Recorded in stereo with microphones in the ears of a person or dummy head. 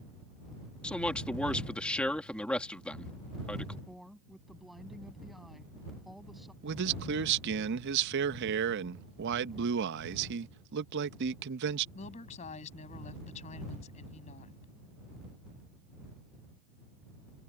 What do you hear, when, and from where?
0.8 s a man speaking: centre (ahead or behind)
3.9 s a woman speaking: 5° right (ahead or behind)
6.6 s a man speaking: 65° right (ahead or behind)
11.9 s a woman speaking: 35° left (ahead or behind)